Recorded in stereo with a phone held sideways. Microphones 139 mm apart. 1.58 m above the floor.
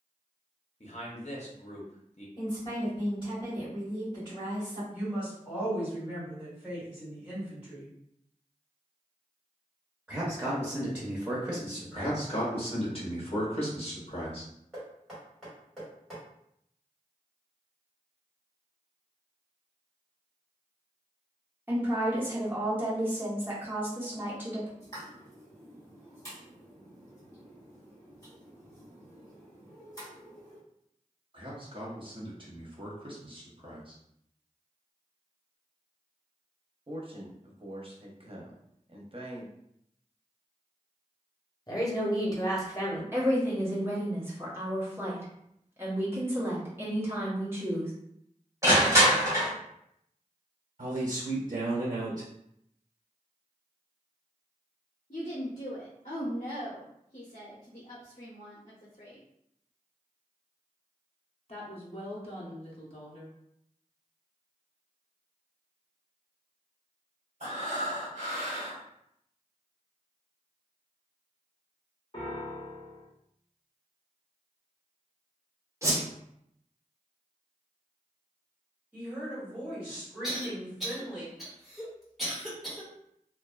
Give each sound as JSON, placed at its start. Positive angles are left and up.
{"t": 0.8, "sound": "a man speaking", "side_deg": 55, "distance_m": 0.8}
{"t": 2.4, "sound": "a woman speaking", "side_deg": 40, "distance_m": 1.4}
{"t": 4.9, "sound": "a woman speaking", "side_deg": -10, "distance_m": 1.9}
{"t": 10.1, "sound": "a man speaking", "side_deg": -10, "distance_m": 0.6}
{"t": 11.9, "sound": "a man speaking", "side_deg": 45, "distance_m": 1.1}
{"t": 14.7, "sound": "knocking", "side_deg": 0, "distance_m": 1.7}
{"t": 21.7, "sound": "a woman speaking", "side_deg": -15, "distance_m": 0.8}
{"t": 24.8, "sound": "a pop", "side_deg": 25, "distance_m": 2.0}
{"t": 31.3, "sound": "a man speaking", "side_deg": -35, "distance_m": 0.8}
{"t": 36.9, "sound": "a man speaking", "side_deg": -40, "distance_m": 0.6}
{"t": 41.7, "sound": "a woman speaking", "side_deg": 25, "distance_m": 0.7}
{"t": 43.1, "sound": "a woman speaking", "side_deg": -15, "distance_m": 0.9}
{"t": 48.6, "sound": "crushing", "side_deg": -20, "distance_m": 1.1}
{"t": 50.8, "sound": "a man speaking", "side_deg": -65, "distance_m": 1.0}
{"t": 55.1, "sound": "a woman speaking", "side_deg": 60, "distance_m": 0.6}
{"t": 61.5, "sound": "a woman speaking", "side_deg": 45, "distance_m": 0.6}
{"t": 67.4, "sound": "breathing", "side_deg": -55, "distance_m": 1.2}
{"t": 72.1, "sound": "a piano", "side_deg": 40, "distance_m": 0.7}
{"t": 75.8, "sound": "a whoosh", "side_deg": -20, "distance_m": 0.6}
{"t": 78.9, "sound": "a woman speaking", "side_deg": -10, "distance_m": 1.6}
{"t": 80.2, "sound": "a cough", "side_deg": 0, "distance_m": 1.6}